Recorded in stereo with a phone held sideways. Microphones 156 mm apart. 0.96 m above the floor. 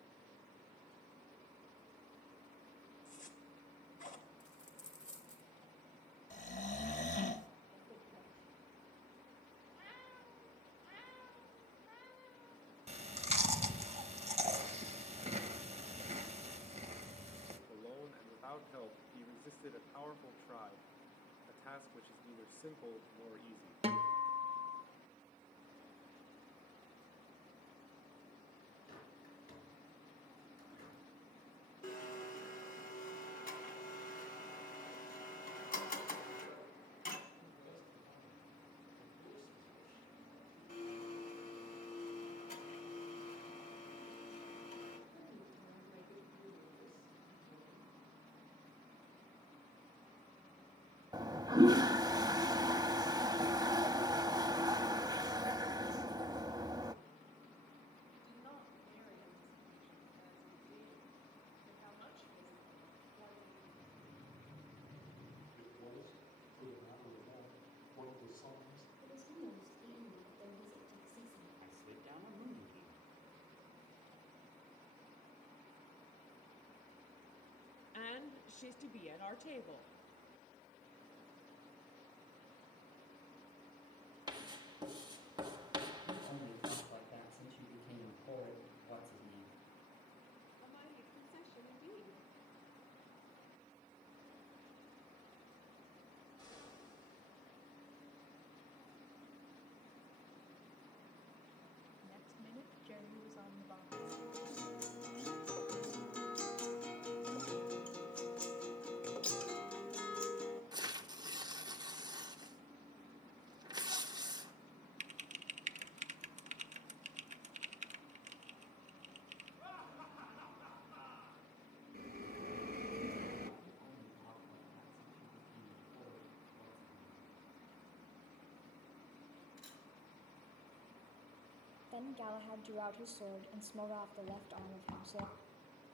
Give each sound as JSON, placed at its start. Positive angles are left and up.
{"t": 3.0, "sound": "a zipper", "side_deg": 55, "distance_m": 1.1}
{"t": 4.4, "sound": "a dropped coin", "side_deg": 55, "distance_m": 2.0}
{"t": 6.3, "sound": "snoring", "side_deg": 55, "distance_m": 0.7}
{"t": 7.7, "sound": "a crack", "side_deg": -15, "distance_m": 3.5}
{"t": 9.7, "sound": "a cat meowing", "side_deg": -5, "distance_m": 4.5}
{"t": 12.9, "sound": "chewing", "side_deg": -45, "distance_m": 1.0}
{"t": 17.7, "sound": "a man speaking", "side_deg": 10, "distance_m": 1.0}
{"t": 23.8, "sound": "a guitar", "side_deg": -40, "distance_m": 1.0}
{"t": 28.9, "sound": "a bird", "side_deg": 70, "distance_m": 5.0}
{"t": 31.8, "sound": "a blender", "side_deg": 70, "distance_m": 2.0}
{"t": 37.3, "sound": "a man speaking", "side_deg": 70, "distance_m": 6.0}
{"t": 40.7, "sound": "a blender", "side_deg": 75, "distance_m": 2.0}
{"t": 45.1, "sound": "a woman speaking", "side_deg": 75, "distance_m": 4.0}
{"t": 51.1, "sound": "a toilet flushing", "side_deg": -25, "distance_m": 0.5}
{"t": 58.1, "sound": "a woman speaking", "side_deg": 40, "distance_m": 6.0}
{"t": 63.7, "sound": "breathing", "side_deg": 45, "distance_m": 2.0}
{"t": 65.5, "sound": "a man speaking", "side_deg": 65, "distance_m": 5.0}
{"t": 69.0, "sound": "a woman speaking", "side_deg": 0, "distance_m": 5.0}
{"t": 71.6, "sound": "a man speaking", "side_deg": -45, "distance_m": 2.0}
{"t": 77.9, "sound": "a woman speaking", "side_deg": 50, "distance_m": 1.0}
{"t": 84.3, "sound": "writing", "side_deg": -30, "distance_m": 1.4}
{"t": 86.1, "sound": "a man speaking", "side_deg": 80, "distance_m": 5.0}
{"t": 90.6, "sound": "a woman speaking", "side_deg": 45, "distance_m": 0.9}
{"t": 96.4, "sound": "an explosion", "side_deg": 25, "distance_m": 4.0}
{"t": 102.0, "sound": "a woman speaking", "side_deg": -5, "distance_m": 1.8}
{"t": 103.9, "sound": "a guitar", "side_deg": 10, "distance_m": 1.2}
{"t": 110.7, "sound": "tearing paper", "side_deg": -25, "distance_m": 0.7}
{"t": 115.0, "sound": "typing on a keyboard", "side_deg": -50, "distance_m": 0.5}
{"t": 119.6, "sound": "laughter", "side_deg": 10, "distance_m": 4.5}
{"t": 121.9, "sound": "a bell", "side_deg": -75, "distance_m": 1.8}
{"t": 123.6, "sound": "a man speaking", "side_deg": 50, "distance_m": 5.5}
{"t": 129.6, "sound": "a camera shutter", "side_deg": 0, "distance_m": 5.5}
{"t": 131.9, "sound": "a woman speaking", "side_deg": -40, "distance_m": 1.0}
{"t": 134.3, "sound": "knocking", "side_deg": 75, "distance_m": 3.0}